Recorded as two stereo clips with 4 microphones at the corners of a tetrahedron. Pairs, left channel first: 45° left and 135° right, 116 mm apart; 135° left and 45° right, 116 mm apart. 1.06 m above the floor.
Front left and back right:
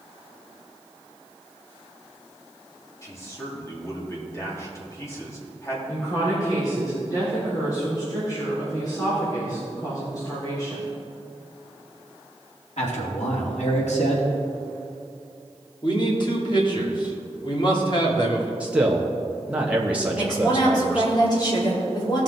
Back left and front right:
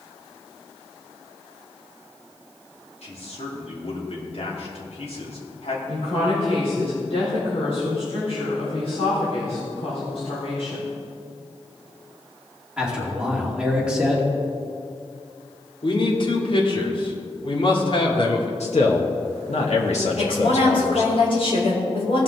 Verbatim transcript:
She certainly would have been dashed to pieces had... In chronic cases, death occurs from stricture of the esophagus, causing starvation. After a while, Eric said, "We need two pitchers. We must have them." Still, not every such... Mix one ounce of granulated sugar with one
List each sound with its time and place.
3.0 s a man speaking: 110° left, 2.5 m
5.9 s a woman speaking: 100° left, 3.5 m
12.8 s a man speaking: 40° left, 2.5 m
15.8 s a man speaking: 90° left, 2 m
18.6 s a man speaking: 145° left, 1.1 m
20.2 s a woman speaking: 95° left, 3 m